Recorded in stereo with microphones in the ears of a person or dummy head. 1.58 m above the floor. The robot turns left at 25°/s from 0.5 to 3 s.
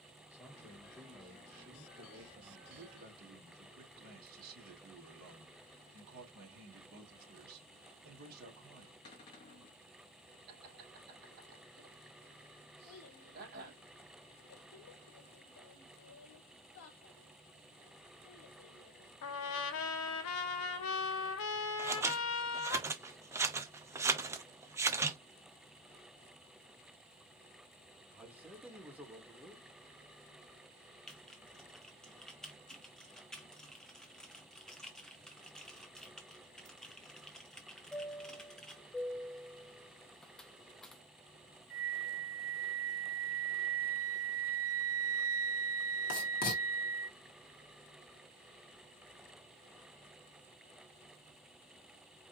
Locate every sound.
0.3 s a man speaking: 15° left, 1.8 m; by 2.6 s 40° right, 1.8 m
2.7 s a man speaking: 40° right (ahead or behind), 2.5 m; by 8.9 s 45° right (ahead or behind), 2.5 m
9.1 s a cupboard door: 25° left (ahead or behind), 1.1 m
10.5 s laughter: 50° right (ahead or behind), 2.5 m
12.8 s a child speaking: 65° left (ahead or behind), 1.8 m
19.2 s a trumpet: 70° left (ahead or behind), 1.1 m
21.8 s scissors: 10° right (ahead or behind), 0.7 m
28.1 s a man speaking: 10° right (ahead or behind), 1.8 m
31.1 s typing on a keyboard: 5° left (ahead or behind), 0.7 m
37.9 s a chime: centre (ahead or behind), 0.6 m
41.7 s a flute: 50° right (ahead or behind), 2.5 m
46.1 s writing: 40° left (ahead or behind), 1.5 m